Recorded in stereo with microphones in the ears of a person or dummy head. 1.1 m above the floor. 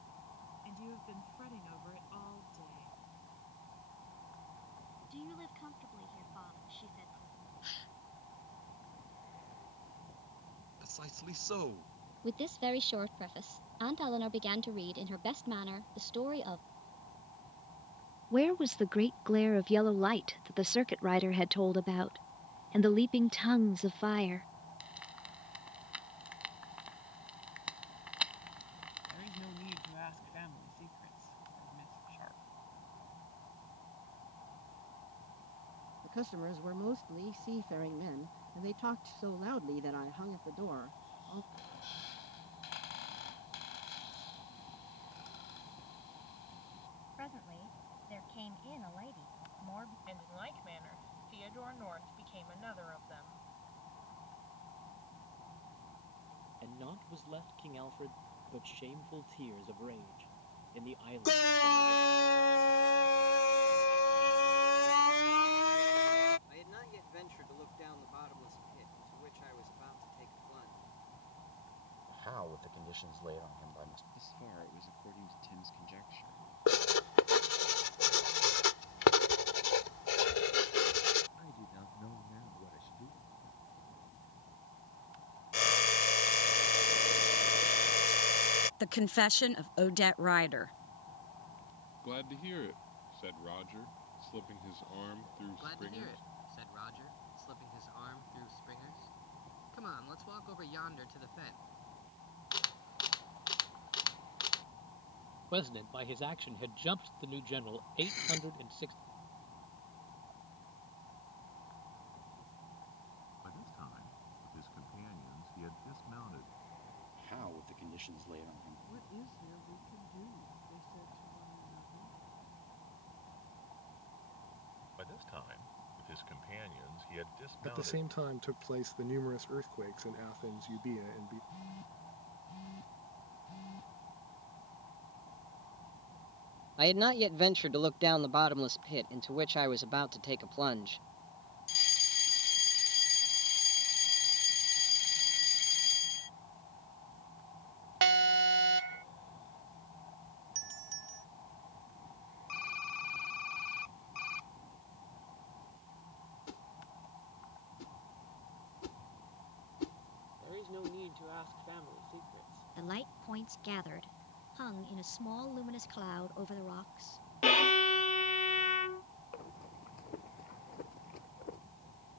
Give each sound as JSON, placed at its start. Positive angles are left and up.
{"t": 0.7, "sound": "a woman speaking", "side_deg": 35}
{"t": 5.1, "sound": "a woman speaking", "side_deg": 0}
{"t": 7.6, "sound": "a gasp", "side_deg": 85}
{"t": 10.8, "sound": "a man speaking", "side_deg": -75}
{"t": 12.2, "sound": "a woman speaking", "side_deg": -35}
{"t": 18.3, "sound": "a woman speaking", "side_deg": -5}
{"t": 24.8, "sound": "frying", "side_deg": -5}
{"t": 29.1, "sound": "a woman speaking", "side_deg": 35}
{"t": 36.0, "sound": "a man speaking", "side_deg": -70}
{"t": 41.5, "sound": "a squeak", "side_deg": 55}
{"t": 47.2, "sound": "a woman speaking", "side_deg": 5}
{"t": 50.1, "sound": "a woman speaking", "side_deg": -5}
{"t": 56.6, "sound": "a man speaking", "side_deg": -30}
{"t": 61.2, "sound": "a shout", "side_deg": 60}
{"t": 66.5, "sound": "a man speaking", "side_deg": 55}
{"t": 72.1, "sound": "a man speaking", "side_deg": -25}
{"t": 74.2, "sound": "a man speaking", "side_deg": 55}
{"t": 76.7, "sound": "writing", "side_deg": 65}
{"t": 81.4, "sound": "a man speaking", "side_deg": 55}
{"t": 85.5, "sound": "a drill", "side_deg": 45}
{"t": 88.8, "sound": "a woman speaking", "side_deg": 60}
{"t": 92.0, "sound": "a man speaking", "side_deg": 40}
{"t": 95.6, "sound": "a man speaking", "side_deg": 75}
{"t": 102.5, "sound": "a camera shutter", "side_deg": 20}
{"t": 105.5, "sound": "a man speaking", "side_deg": -25}
{"t": 108.0, "sound": "cutlery clinking", "side_deg": 60}
{"t": 113.4, "sound": "a man speaking", "side_deg": 80}
{"t": 117.1, "sound": "a man speaking", "side_deg": -40}
{"t": 118.9, "sound": "a woman speaking", "side_deg": 65}
{"t": 125.0, "sound": "a man speaking", "side_deg": -15}
{"t": 127.6, "sound": "a man speaking", "side_deg": -65}
{"t": 131.5, "sound": "a phone buzzing", "side_deg": 60}
{"t": 136.8, "sound": "a man speaking", "side_deg": -30}
{"t": 141.7, "sound": "a fire alarm", "side_deg": 45}
{"t": 148.0, "sound": "an alarm", "side_deg": -60}
{"t": 150.6, "sound": "a doorbell", "side_deg": -55}
{"t": 152.5, "sound": "typing on a keyboard", "side_deg": 85}
{"t": 156.5, "sound": "a whoosh", "side_deg": 85}
{"t": 160.4, "sound": "a woman speaking", "side_deg": -25}
{"t": 162.8, "sound": "a woman speaking", "side_deg": 50}
{"t": 167.4, "sound": "a violin", "side_deg": 35}
{"t": 169.3, "sound": "breathing", "side_deg": 40}